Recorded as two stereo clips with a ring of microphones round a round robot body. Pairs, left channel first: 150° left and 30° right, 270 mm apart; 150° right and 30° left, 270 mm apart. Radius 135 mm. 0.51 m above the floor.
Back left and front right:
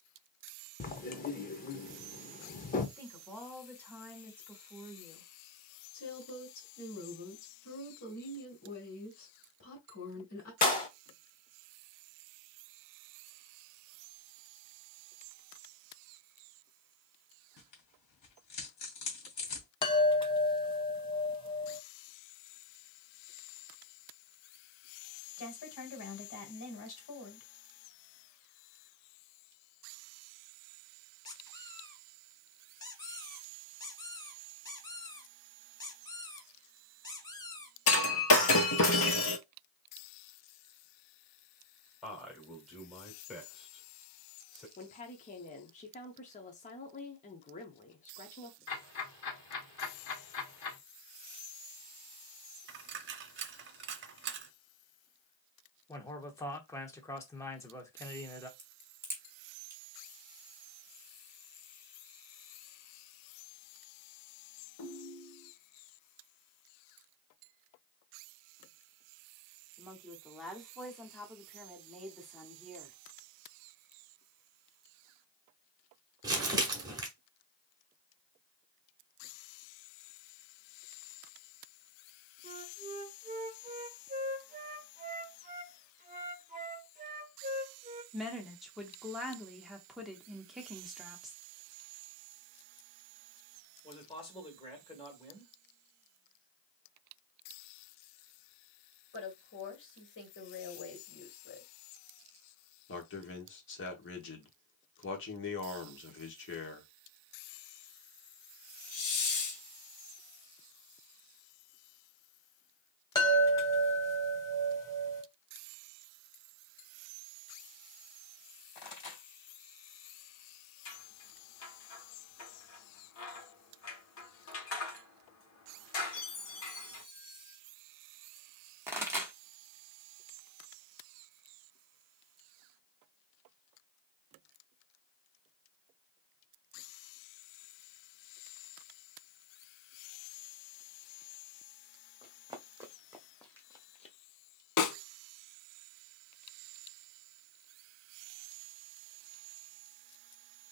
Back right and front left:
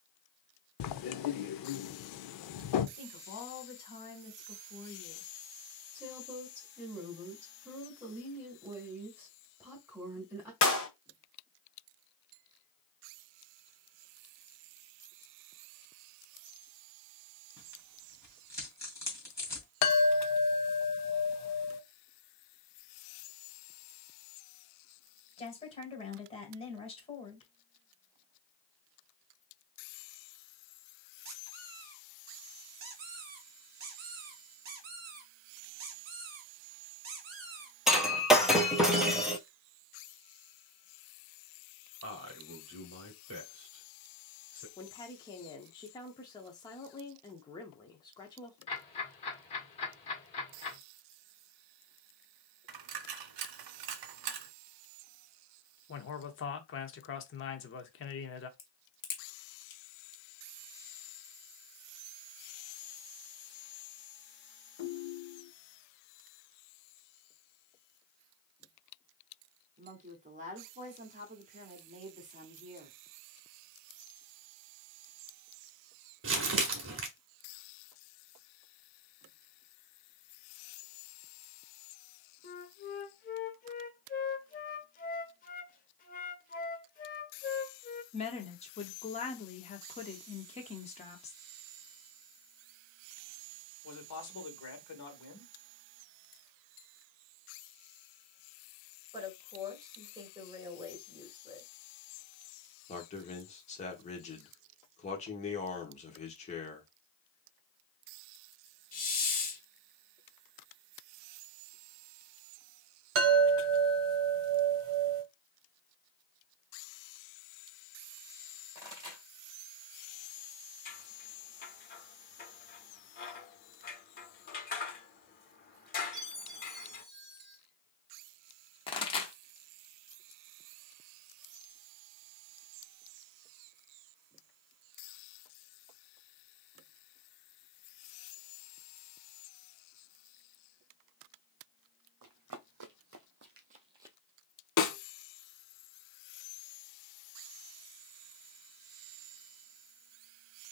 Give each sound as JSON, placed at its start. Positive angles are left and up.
{"t": 0.8, "sound": "writing", "azimuth_deg": -150, "distance_m": 0.5}
{"t": 3.0, "sound": "a woman speaking", "azimuth_deg": -125, "distance_m": 1.7}
{"t": 5.9, "sound": "a woman speaking", "azimuth_deg": 110, "distance_m": 2.0}
{"t": 10.6, "sound": "a clap", "azimuth_deg": -160, "distance_m": 1.3}
{"t": 17.6, "sound": "tearing paper", "azimuth_deg": 130, "distance_m": 2.0}
{"t": 19.8, "sound": "a chime", "azimuth_deg": -140, "distance_m": 0.5}
{"t": 25.4, "sound": "a woman speaking", "azimuth_deg": 145, "distance_m": 1.9}
{"t": 31.2, "sound": "a squeak", "azimuth_deg": 75, "distance_m": 1.0}
{"t": 37.9, "sound": "breaking glass", "azimuth_deg": 120, "distance_m": 1.0}
{"t": 42.0, "sound": "a man speaking", "azimuth_deg": 60, "distance_m": 1.3}
{"t": 44.8, "sound": "a woman speaking", "azimuth_deg": 155, "distance_m": 0.7}
{"t": 48.7, "sound": "ticking", "azimuth_deg": 150, "distance_m": 1.8}
{"t": 52.7, "sound": "a dropped coin", "azimuth_deg": 20, "distance_m": 0.6}
{"t": 55.9, "sound": "a man speaking", "azimuth_deg": -135, "distance_m": 0.8}
{"t": 58.6, "sound": "a crack", "azimuth_deg": -110, "distance_m": 1.6}
{"t": 64.8, "sound": "a ringtone", "azimuth_deg": 170, "distance_m": 0.8}
{"t": 69.8, "sound": "a woman speaking", "azimuth_deg": 60, "distance_m": 1.1}
{"t": 76.2, "sound": "crumpling", "azimuth_deg": 40, "distance_m": 1.0}
{"t": 82.4, "sound": "a flute", "azimuth_deg": -90, "distance_m": 0.9}
{"t": 88.1, "sound": "a woman speaking", "azimuth_deg": -120, "distance_m": 0.9}
{"t": 93.8, "sound": "a man speaking", "azimuth_deg": -140, "distance_m": 1.6}
{"t": 99.1, "sound": "a woman speaking", "azimuth_deg": 105, "distance_m": 2.0}
{"t": 102.9, "sound": "a man speaking", "azimuth_deg": 155, "distance_m": 1.1}
{"t": 108.9, "sound": "a hiss", "azimuth_deg": 150, "distance_m": 1.8}
{"t": 113.2, "sound": "a chime", "azimuth_deg": 75, "distance_m": 1.3}
{"t": 118.8, "sound": "a pop", "azimuth_deg": 105, "distance_m": 2.0}
{"t": 120.8, "sound": "scissors", "azimuth_deg": 160, "distance_m": 1.5}
{"t": 126.1, "sound": "a chime", "azimuth_deg": 115, "distance_m": 2.0}
{"t": 128.9, "sound": "a pop", "azimuth_deg": -100, "distance_m": 1.0}
{"t": 142.2, "sound": "running footsteps", "azimuth_deg": 45, "distance_m": 1.1}
{"t": 144.8, "sound": "a snare drum", "azimuth_deg": 170, "distance_m": 0.7}